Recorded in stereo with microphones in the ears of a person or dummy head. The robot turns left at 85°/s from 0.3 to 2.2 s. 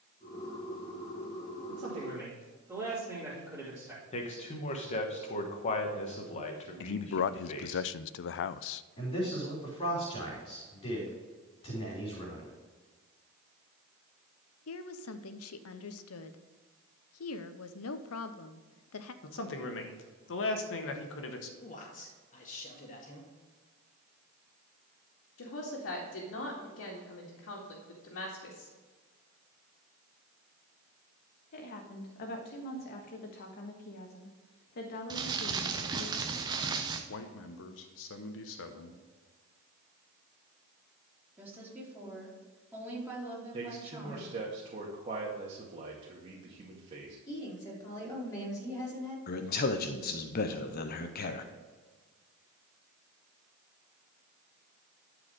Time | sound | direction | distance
1.7 | a man speaking | 120° right | 3.5 m
4.1 | a man speaking | 35° left (ahead or behind) | 1.4 m
6.8 | a man speaking | 75° left (ahead or behind) | 0.5 m
9.0 | a man speaking | 25° left (ahead or behind) | 4 m
14.7 | a woman speaking | 85° left | 0.8 m
19.2 | a man speaking | 75° left (ahead or behind) | 1.4 m
21.6 | a man speaking | 45° left (ahead or behind) | 1.8 m
25.4 | a woman speaking | 80° left | 2 m
31.5 | a woman speaking | 45° left (ahead or behind) | 1.5 m
35.1 | crumpling | 25° right (ahead or behind) | 0.7 m
37.1 | a man speaking | 75° left (ahead or behind) | 0.9 m
41.4 | a woman speaking | 10° right (ahead or behind) | 4 m
43.5 | a man speaking | 35° right (ahead or behind) | 1.9 m
47.3 | a woman speaking | 20° left (ahead or behind) | 4.5 m
49.3 | a man speaking | 45° left (ahead or behind) | 0.9 m